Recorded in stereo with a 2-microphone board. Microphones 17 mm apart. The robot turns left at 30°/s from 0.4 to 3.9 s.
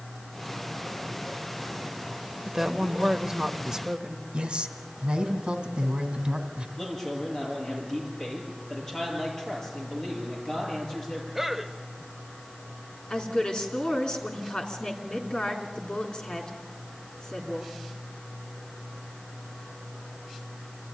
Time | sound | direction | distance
2.5 | a woman speaking | 20° right (ahead or behind) | 0.9 m
4.3 | a man speaking | 60° right (ahead or behind) | 2.5 m
6.8 | a man speaking | 15° left (ahead or behind) | 8 m
11.3 | a man speaking | 10° right (ahead or behind) | 1.2 m
13.1 | a woman speaking | 40° left (ahead or behind) | 3 m